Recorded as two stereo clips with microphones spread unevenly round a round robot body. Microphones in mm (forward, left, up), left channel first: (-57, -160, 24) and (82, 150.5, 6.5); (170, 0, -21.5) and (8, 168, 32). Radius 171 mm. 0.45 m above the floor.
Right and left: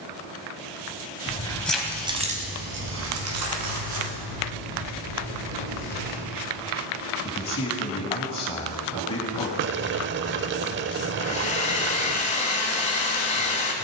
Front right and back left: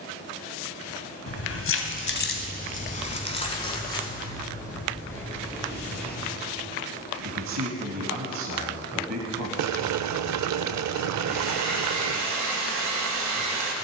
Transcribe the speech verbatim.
You can see it from the outside, a big pumpkin.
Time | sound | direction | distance
1.3 | keys jangling | 45° right | 2 m
7.2 | a man speaking | 170° left | 2.5 m
9.6 | boiling | 125° left | 0.6 m
11.2 | a hair dryer | 175° left | 2.5 m